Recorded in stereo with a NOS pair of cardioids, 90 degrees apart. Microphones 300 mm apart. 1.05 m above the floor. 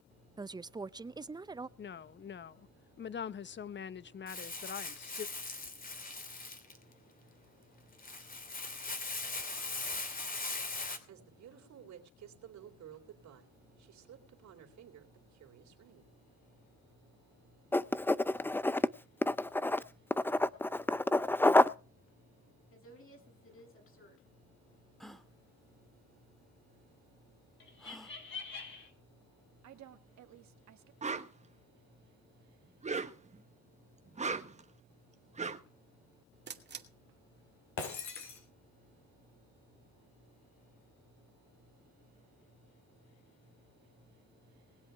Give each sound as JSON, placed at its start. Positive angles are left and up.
{"t": 0.4, "sound": "a woman speaking", "azimuth_deg": -15, "distance_m": 0.6}
{"t": 1.8, "sound": "a woman speaking", "azimuth_deg": 40, "distance_m": 0.8}
{"t": 4.3, "sound": "crumpling", "azimuth_deg": 30, "distance_m": 3.0}
{"t": 11.1, "sound": "a woman speaking", "azimuth_deg": -65, "distance_m": 3.5}
{"t": 17.7, "sound": "writing", "azimuth_deg": 5, "distance_m": 0.5}
{"t": 22.7, "sound": "a woman speaking", "azimuth_deg": 45, "distance_m": 8.0}
{"t": 25.0, "sound": "a gasp", "azimuth_deg": 0, "distance_m": 1.4}
{"t": 27.6, "sound": "laughter", "azimuth_deg": 40, "distance_m": 8.0}
{"t": 29.6, "sound": "a woman speaking", "azimuth_deg": -70, "distance_m": 1.7}
{"t": 31.0, "sound": "a whoosh", "azimuth_deg": -25, "distance_m": 1.4}
{"t": 36.5, "sound": "a camera shutter", "azimuth_deg": -35, "distance_m": 2.0}
{"t": 37.8, "sound": "breaking glass", "azimuth_deg": 70, "distance_m": 6.0}